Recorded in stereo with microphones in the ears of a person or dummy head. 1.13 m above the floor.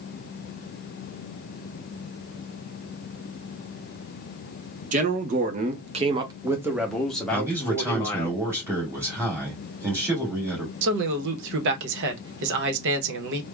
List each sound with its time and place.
4.9 s a man speaking: 45° right (ahead or behind), 0.9 m; by 8.3 s 15° left (ahead or behind), 1.4 m
7.3 s a man speaking: 15° right (ahead or behind), 1.8 m
10.8 s a man speaking: 65° right (ahead or behind), 0.9 m